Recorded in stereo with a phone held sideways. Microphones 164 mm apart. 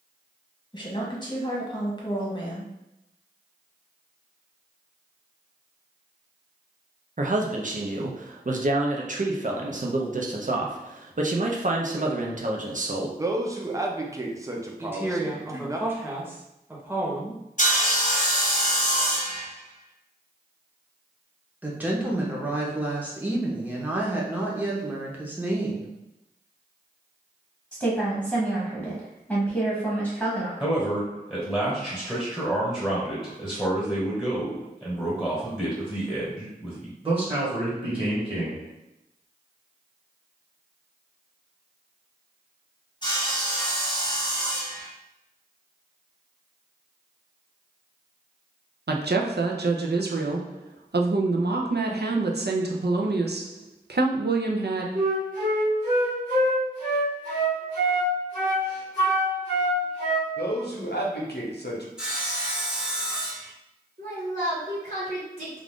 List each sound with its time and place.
0.7 s a woman speaking: 25° left (ahead or behind), 1.0 m
7.2 s a man speaking: 50° right (ahead or behind), 0.5 m
13.2 s a man speaking: 20° right (ahead or behind), 0.5 m
14.8 s a woman speaking: 15° right (ahead or behind), 0.9 m
17.6 s sawing: 50° left (ahead or behind), 0.8 m
21.6 s a woman speaking: 10° right (ahead or behind), 0.7 m
27.7 s a woman speaking: 5° left (ahead or behind), 0.9 m
30.6 s a man speaking: centre (ahead or behind), 1.2 m
37.0 s a man speaking: 30° right (ahead or behind), 1.1 m
43.0 s sawing: 25° left (ahead or behind), 0.6 m
48.9 s a woman speaking: 85° right, 0.5 m
55.0 s a flute: 55° right (ahead or behind), 1.3 m
60.4 s a man speaking: 80° left, 0.7 m
62.0 s sawing: 5° right (ahead or behind), 0.7 m
64.0 s a woman speaking: 60° right (ahead or behind), 1.4 m